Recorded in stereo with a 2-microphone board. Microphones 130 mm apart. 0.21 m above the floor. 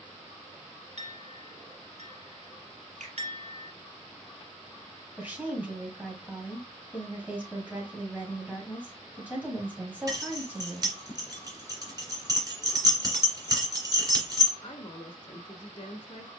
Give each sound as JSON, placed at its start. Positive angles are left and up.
{"t": 1.0, "sound": "a clink", "side_deg": -60, "distance_m": 1.5}
{"t": 3.0, "sound": "a finger snap", "side_deg": -60, "distance_m": 4.5}
{"t": 5.2, "sound": "a woman speaking", "side_deg": -15, "distance_m": 1.4}
{"t": 10.1, "sound": "keys jangling", "side_deg": -30, "distance_m": 2.0}
{"t": 14.6, "sound": "a woman speaking", "side_deg": 35, "distance_m": 1.5}